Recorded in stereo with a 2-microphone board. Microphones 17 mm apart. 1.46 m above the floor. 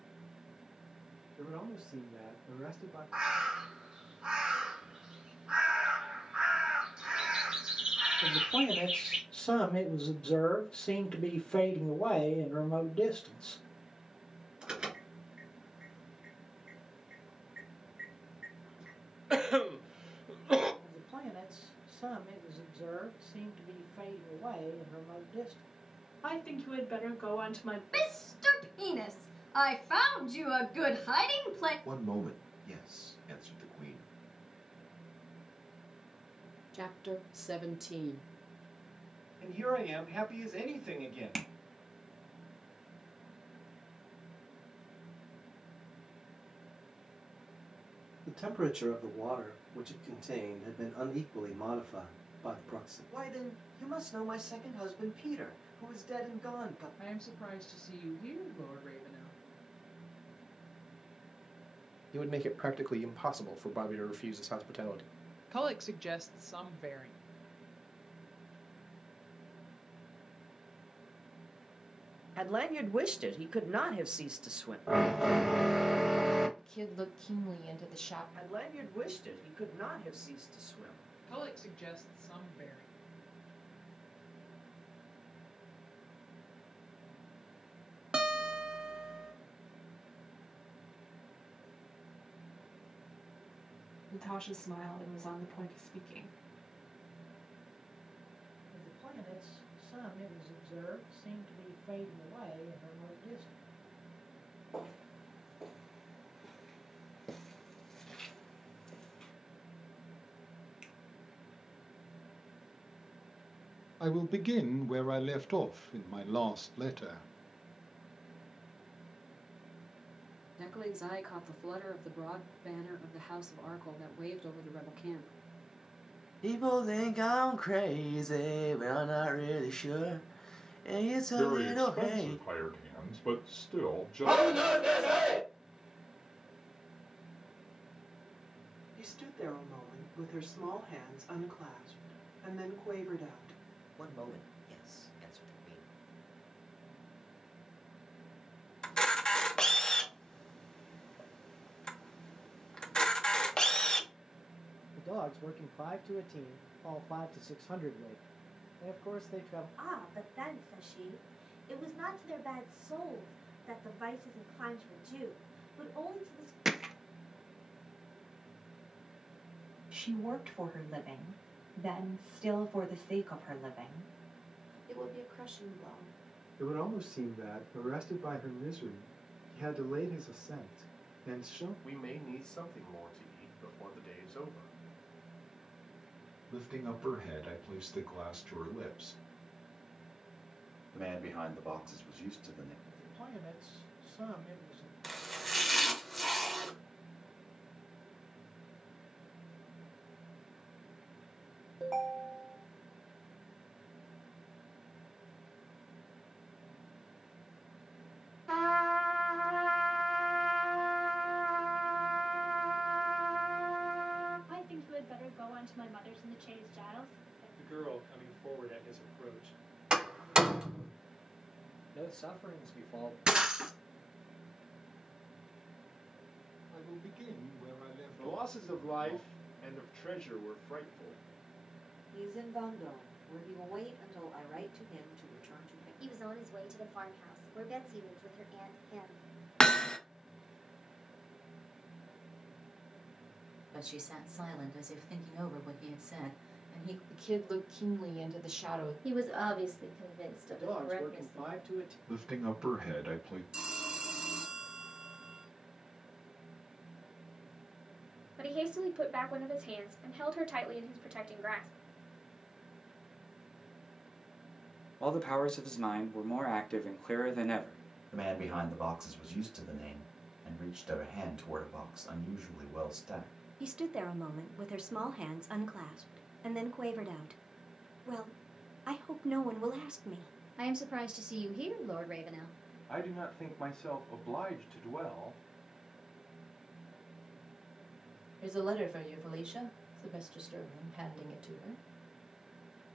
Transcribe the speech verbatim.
It would almost seem that the arrested by... Of the planets, some, it was observed, seemed to be fading away in remote distance. Of the planets, some, it was observed, seemed to be fading away in remote distance. I think you had better go on to my... Mister Penis, I found you a good hiding place. One moment, yes, answered the Queen. Chapter seventeen. And here I am, happy as anything again. The temperature of the water which it contained had been unequally modified by the proximity. Why then, you must know my second husband, Peter, who is dead and gone. But I am surprised to see you here, Lord Ravenel. It would make it practically impossible for Bobby to refuse his hospitality. Kullak suggests some variant. Had Lanyard wished it, he could not have ceased to swim. The kid looked keenly into the shop. Had Lanyard wished it, he could not have ceased to swim. Kullak suggests some variant. Natasha smiled and was on the point of speaking. Of the planets, some, it was observed, seemed to be fading away in remote distance. I will begin where I left off in my last letter. Necklace's eye caught the flutter of the broad banner of the House of Arkle that waved over the rebel camp. People think I'm crazy, but I'm not really sure. And it's a very little expensive hay. Hired hands, but still just... She stood there a moment with her small hands unclasped, and then quavered out. One moment, yes, answered the Queen. The dogs, working five to a team, all five to six hundred weight. And of course they travel... Ah, but then, says she, it was not to their bad souls that the vices and crimes were due, but only to the... She worked for her living, then still for the sake of her living. It would be a crushing blow. It would almost seem that, arrested by her misery, he had delayed his ascent, and shown... We may need something more to eat before the day is over. Lifting up her head, I placed the glass to her lips. The man behind the boxes was used to the name. The planets, some, it was... I think you had better go on to my mother's in the chaise, Giles. The girl coming forward at his approach. No sufferings befall. I will begin where I left off. The losses of life and of treasure were frightful. He is in Gondon, where he will wait until I write to him to return to him. He was on his way to the farmhouse, where Betsy lived with her aunt Anne. But she sat silent, as if thinking over what he had said, and he... The kid looked keenly into the shadow. He was obviously convinced of the correctness. Five to it. Lifting up her head, I played... But he hastily put back one of his hands and held her tightly in his protecting grasp. All the powers of his mind were more active and clearer than ever. The man behind the boxes was used to the name, and reached out a hand toward a box unusually well stacked. He stood there a moment with her small hands unclasped, and then quavered out, "Well, I hope no one will ask me." I am surprised to see you here, Lord Ravenel. I do not think myself obliged to dwell. Here's a letter for you, Felicia, said Mister Sterling, handing it to her.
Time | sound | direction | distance
1.4 | a man speaking | 75° right (ahead or behind) | 2.5 m
3.1 | a bird | 85° right | 2.5 m
8.2 | a man speaking | 65° left (ahead or behind) | 1.1 m
14.6 | an alarm | 55° right (ahead or behind) | 2.5 m
19.3 | a cough | 35° right (ahead or behind) | 0.7 m
20.8 | a man speaking | 60° right (ahead or behind) | 1.1 m
26.2 | a woman speaking | 75° left (ahead or behind) | 1.8 m
27.9 | a shout | 20° left (ahead or behind) | 0.6 m
31.9 | a man speaking | 80° right | 3 m
36.7 | a woman speaking | 20° right (ahead or behind) | 0.5 m
39.4 | a man speaking | 55° right (ahead or behind) | 2 m
41.4 | tapping | centre (ahead or behind) | 1.0 m
48.3 | a man speaking | 65° right (ahead or behind) | 1.6 m
53.1 | a man speaking | 80° right | 2.5 m
57.0 | a woman speaking | 80° left | 1.1 m
62.1 | a man speaking | 20° right (ahead or behind) | 0.6 m
65.5 | a woman speaking | 15° right (ahead or behind) | 0.5 m
72.4 | a woman speaking | 60° right (ahead or behind) | 0.6 m
74.9 | a drill | 35° right (ahead or behind) | 1.4 m
76.6 | a woman speaking | 35° left (ahead or behind) | 1.0 m
78.3 | a woman speaking | 55° right (ahead or behind) | 2.5 m
81.3 | a woman speaking | 80° left | 1.9 m
88.1 | a guitar | 65° right (ahead or behind) | 1.1 m
94.1 | a woman speaking | 45° left (ahead or behind) | 1.1 m
98.7 | a man speaking | 85° right | 3 m
104.7 | footsteps | 40° right (ahead or behind) | 1.8 m
110.8 | a finger snap | 55° right (ahead or behind) | 0.9 m
114.0 | a man speaking | 5° left (ahead or behind) | 0.6 m
120.6 | a woman speaking | 65° right (ahead or behind) | 1.4 m
126.4 | singing | 35° left (ahead or behind) | 0.6 m
131.4 | a man speaking | 55° left (ahead or behind) | 1.0 m
134.2 | a shout | 80° right | 2.5 m
139.0 | a woman speaking | 80° right | 3.5 m
144.0 | a man speaking | 15° left (ahead or behind) | 1.0 m
148.8 | a camera shutter | 55° left (ahead or behind) | 0.9 m
155.0 | a man speaking | 35° left (ahead or behind) | 0.5 m
159.8 | a woman speaking | 90° right | 3 m
166.7 | hammering | 25° right (ahead or behind) | 0.6 m
169.9 | a woman speaking | 80° right | 2.5 m
174.9 | a woman speaking | 75° right (ahead or behind) | 3.5 m
176.6 | a man speaking | 75° right (ahead or behind) | 2.5 m
181.8 | a man speaking | 60° left (ahead or behind) | 1.6 m
186.5 | a man speaking | 80° right | 2.0 m
190.9 | a man speaking | 85° right | 3 m
192.8 | a man speaking | 75° right (ahead or behind) | 1.8 m
195.0 | chopping | 5° right (ahead or behind) | 1.3 m
201.8 | a ringtone | 15° right (ahead or behind) | 0.9 m
208.5 | a trumpet | 5° left (ahead or behind) | 0.7 m
214.5 | a woman speaking | 70° right (ahead or behind) | 3 m
217.6 | a man speaking | 70° right (ahead or behind) | 3.5 m
219.9 | a door slam | 70° right (ahead or behind) | 3 m
221.9 | a man speaking | 60° left (ahead or behind) | 0.9 m
223.3 | breaking glass | 60° right (ahead or behind) | 3 m
226.7 | a man speaking | 60° right (ahead or behind) | 1.8 m
228.2 | a man speaking | 70° left (ahead or behind) | 1.1 m
232.1 | a woman speaking | 60° right (ahead or behind) | 2.5 m
236.0 | a woman speaking | 50° right (ahead or behind) | 1.4 m
239.6 | hammering | 50° left (ahead or behind) | 0.7 m
243.7 | a woman speaking | 80° right | 2.5 m
247.1 | a woman speaking | 45° right (ahead or behind) | 1.3 m
249.0 | a woman speaking | 80° right | 3 m
250.5 | a man speaking | 75° right (ahead or behind) | 2.0 m
252.1 | a man speaking | 75° right (ahead or behind) | 3 m
253.5 | a phone ringing | 60° right (ahead or behind) | 3 m
258.4 | a woman speaking | 85° right | 1.3 m
265.0 | a man speaking | 45° left (ahead or behind) | 0.8 m
268.1 | a man speaking | 55° right (ahead or behind) | 1.9 m
273.6 | a woman speaking | 70° right (ahead or behind) | 0.8 m
280.6 | a woman speaking | 75° right (ahead or behind) | 0.9 m
282.9 | a man speaking | 40° left (ahead or behind) | 1.0 m
288.4 | a woman speaking | 85° right | 2.5 m